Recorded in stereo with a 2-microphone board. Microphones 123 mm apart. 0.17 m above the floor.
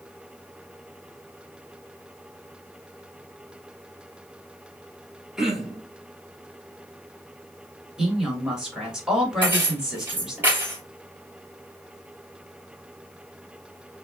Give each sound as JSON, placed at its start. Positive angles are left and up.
{"t": 5.4, "sound": "throat clearing", "side_deg": -5, "distance_m": 1.3}
{"t": 8.0, "sound": "a woman speaking", "side_deg": -5, "distance_m": 2.0}
{"t": 9.4, "sound": "keys jangling", "side_deg": -20, "distance_m": 2.5}